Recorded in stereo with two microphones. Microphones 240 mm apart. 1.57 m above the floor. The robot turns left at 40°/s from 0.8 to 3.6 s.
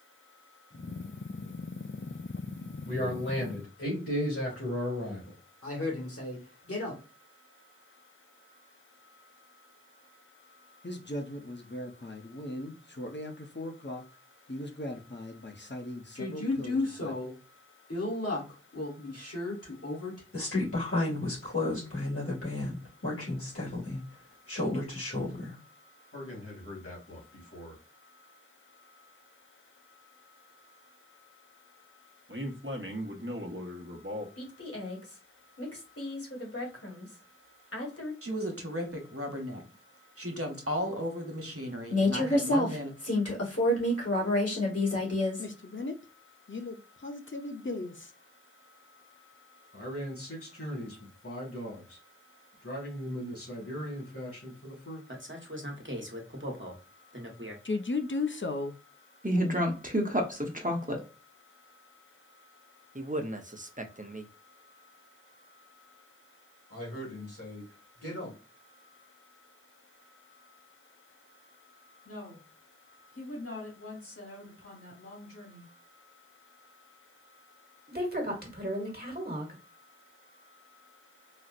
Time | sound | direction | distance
2.9 | a man speaking | 45° left (ahead or behind) | 1.7 m
5.6 | a man speaking | 70° left (ahead or behind) | 1.2 m
10.8 | a man speaking | 50° left (ahead or behind) | 0.7 m
16.1 | a woman speaking | 85° left | 2.0 m
20.3 | a woman speaking | 65° left (ahead or behind) | 2.5 m
26.1 | a man speaking | 75° left (ahead or behind) | 2 m
32.3 | a man speaking | 55° right (ahead or behind) | 0.9 m
34.4 | a woman speaking | 70° left (ahead or behind) | 1.6 m
38.2 | a woman speaking | 70° right (ahead or behind) | 1.0 m
41.9 | a woman speaking | 85° left | 1.9 m
45.4 | a man speaking | 55° left (ahead or behind) | 0.6 m
49.7 | a man speaking | 65° left (ahead or behind) | 1.8 m
55.1 | a man speaking | 55° right (ahead or behind) | 1.1 m
57.6 | a woman speaking | 55° left (ahead or behind) | 0.5 m
59.2 | a woman speaking | 35° right (ahead or behind) | 0.9 m
63.0 | a man speaking | 35° right (ahead or behind) | 0.6 m
66.7 | a man speaking | 75° left (ahead or behind) | 1.8 m
72.0 | a woman speaking | 85° left | 2.5 m
77.9 | a woman speaking | 40° right (ahead or behind) | 1.3 m